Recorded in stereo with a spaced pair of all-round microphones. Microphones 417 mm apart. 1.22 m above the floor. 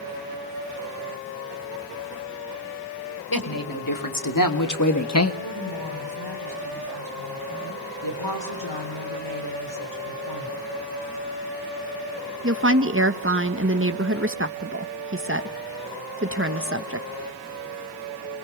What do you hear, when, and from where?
3.3 s a woman speaking: 55° left (ahead or behind), 4 m; by 5.3 s 35° left (ahead or behind), 1.1 m
5.4 s a woman speaking: 75° left (ahead or behind), 7 m
8.0 s a woman speaking: 80° left, 4 m
12.4 s a woman speaking: 30° right (ahead or behind), 1.5 m